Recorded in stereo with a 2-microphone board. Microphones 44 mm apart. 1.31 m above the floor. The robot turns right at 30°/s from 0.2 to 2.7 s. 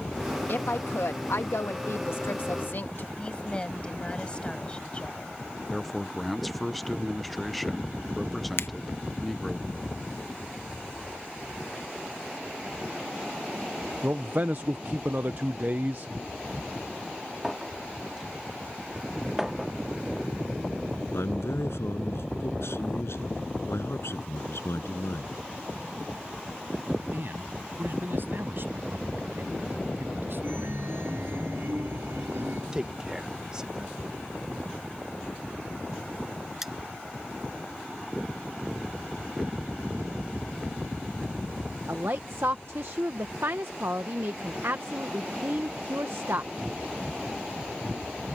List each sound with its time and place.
0.5 s a woman speaking: 60° left; by 3.1 s 130° left
3.2 s a woman speaking: 25° left (ahead or behind)
5.7 s a man speaking: centre (ahead or behind)
8.6 s a finger snap: 65° left (ahead or behind)
14.0 s a man speaking: 50° right (ahead or behind)
17.4 s a clink: 10° right (ahead or behind)
21.1 s a man speaking: 80° left
27.1 s a man speaking: 55° right (ahead or behind)
30.4 s a chime: 65° right (ahead or behind)
32.7 s a man speaking: 20° right (ahead or behind)
36.6 s cutlery clinking: 10° right (ahead or behind)
41.9 s a woman speaking: 70° right (ahead or behind)